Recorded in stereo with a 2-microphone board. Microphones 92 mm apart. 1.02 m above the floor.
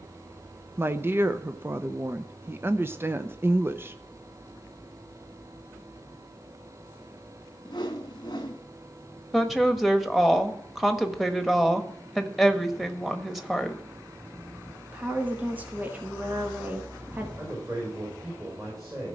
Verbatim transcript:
My dear, her father warned, he understands English. Sancho observed all, contemplated all, and everything won his heart. Powers against which Morera had... I'm afraid what people might say.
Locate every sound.
0.8 s a woman speaking: 25° right (ahead or behind), 0.5 m
7.7 s a whoosh: 50° left (ahead or behind), 1.8 m
9.3 s a woman speaking: centre (ahead or behind), 1.3 m
14.9 s a woman speaking: 20° right (ahead or behind), 1.6 m
17.4 s a man speaking: 35° right (ahead or behind), 4.5 m